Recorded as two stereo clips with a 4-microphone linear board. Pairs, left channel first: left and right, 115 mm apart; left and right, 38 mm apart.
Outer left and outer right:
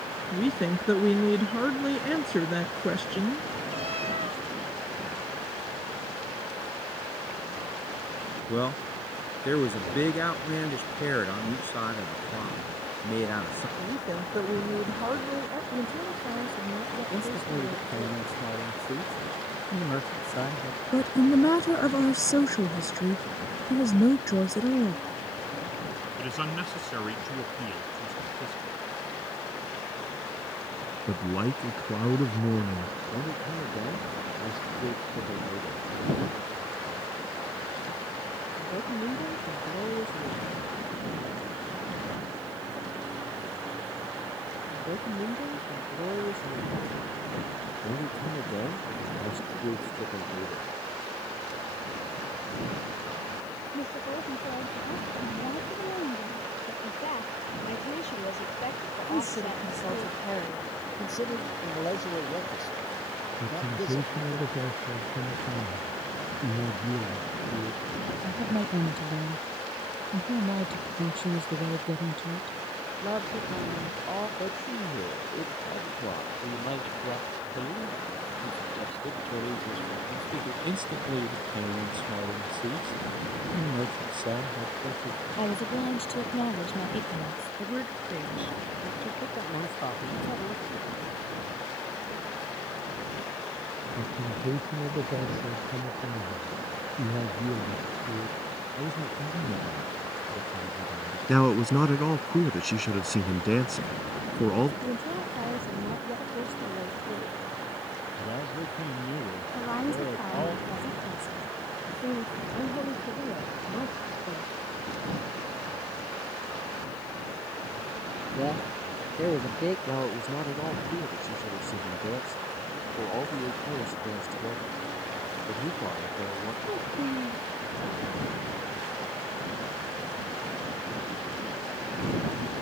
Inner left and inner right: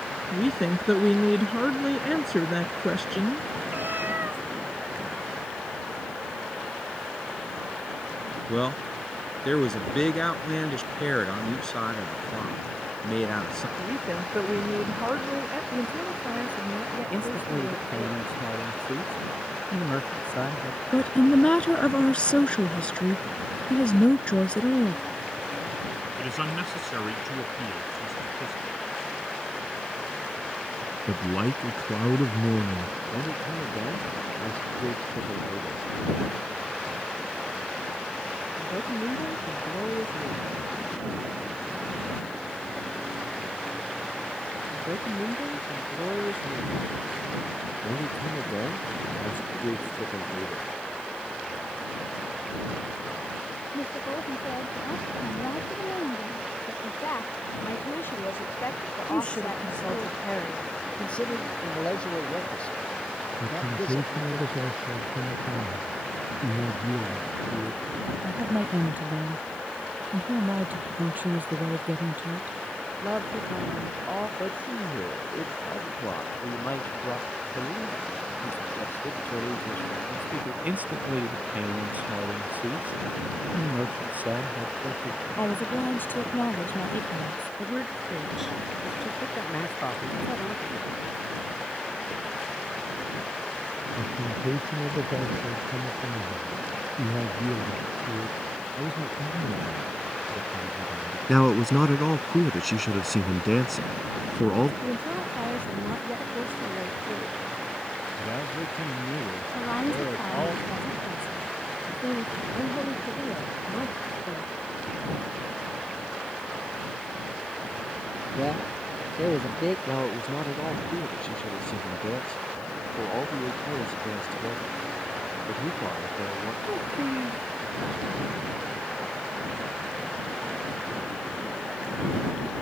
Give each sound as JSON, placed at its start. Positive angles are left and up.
{"t": 0.3, "sound": "a woman speaking", "side_deg": 5}
{"t": 3.7, "sound": "a cat meowing", "side_deg": -65}
{"t": 8.5, "sound": "a man speaking", "side_deg": 20}
{"t": 13.8, "sound": "a woman speaking", "side_deg": -35}
{"t": 15.7, "sound": "a woman speaking", "side_deg": -50}
{"t": 17.1, "sound": "a man speaking", "side_deg": 30}
{"t": 20.9, "sound": "a woman speaking", "side_deg": 30}
{"t": 26.2, "sound": "a man speaking", "side_deg": -5}
{"t": 31.1, "sound": "a man speaking", "side_deg": 25}
{"t": 33.1, "sound": "a man speaking", "side_deg": 35}
{"t": 38.6, "sound": "a woman speaking", "side_deg": 45}
{"t": 44.7, "sound": "a woman speaking", "side_deg": -55}
{"t": 47.8, "sound": "a man speaking", "side_deg": 55}
{"t": 53.7, "sound": "a woman speaking", "side_deg": 75}
{"t": 56.8, "sound": "a woman speaking", "side_deg": 80}
{"t": 59.1, "sound": "a woman speaking", "side_deg": 30}
{"t": 61.0, "sound": "a man speaking", "side_deg": 30}
{"t": 63.4, "sound": "a man speaking", "side_deg": -15}
{"t": 68.2, "sound": "a woman speaking", "side_deg": -50}
{"t": 73.0, "sound": "a woman speaking", "side_deg": -30}
{"t": 74.4, "sound": "a woman speaking", "side_deg": 60}
{"t": 76.4, "sound": "a man speaking", "side_deg": 65}
{"t": 80.6, "sound": "a man speaking", "side_deg": -45}
{"t": 85.4, "sound": "a woman speaking", "side_deg": 60}
{"t": 87.6, "sound": "a woman speaking", "side_deg": -10}
{"t": 89.2, "sound": "a man speaking", "side_deg": 50}
{"t": 94.0, "sound": "a man speaking", "side_deg": -40}
{"t": 98.8, "sound": "a man speaking", "side_deg": -30}
{"t": 101.3, "sound": "a man speaking", "side_deg": 0}
{"t": 104.8, "sound": "a woman speaking", "side_deg": -55}
{"t": 108.2, "sound": "a man speaking", "side_deg": 50}
{"t": 109.5, "sound": "a woman speaking", "side_deg": 30}
{"t": 111.9, "sound": "a woman speaking", "side_deg": 30}
{"t": 118.4, "sound": "a man speaking", "side_deg": 10}
{"t": 119.9, "sound": "a man speaking", "side_deg": 25}
{"t": 126.6, "sound": "a child speaking", "side_deg": -60}